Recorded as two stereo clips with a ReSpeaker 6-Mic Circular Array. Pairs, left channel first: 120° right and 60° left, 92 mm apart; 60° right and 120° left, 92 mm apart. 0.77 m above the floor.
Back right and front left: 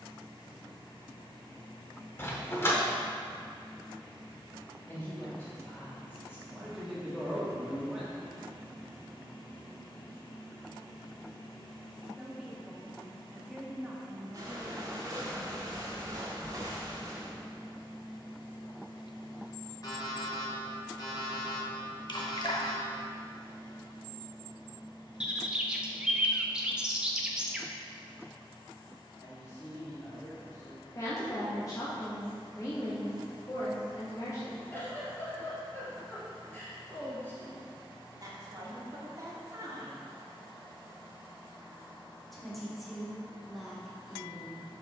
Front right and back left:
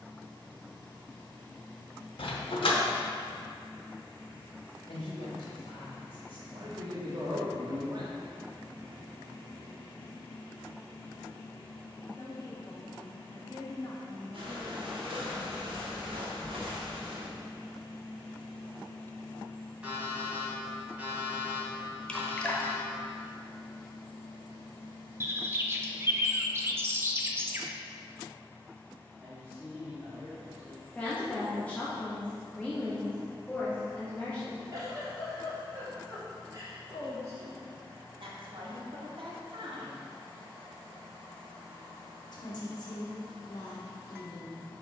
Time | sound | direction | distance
2.2 | a dog barking | 60° right | 0.7 m
4.9 | a woman speaking | 55° right | 2 m
6.5 | a man speaking | 140° left | 1.4 m
12.2 | a woman speaking | 25° right | 1.3 m
14.3 | breathing | 110° left | 1.3 m
19.8 | an alarm clock | 165° right | 2.0 m
22.1 | dripping | 135° right | 0.7 m
25.2 | a bird | 125° left | 0.6 m
29.2 | a man speaking | 175° right | 1.9 m
30.9 | a woman speaking | 125° right | 1.1 m
34.7 | a giggle | 170° left | 2 m
38.2 | a woman speaking | 110° left | 1.3 m
42.3 | a woman speaking | 30° right | 1.5 m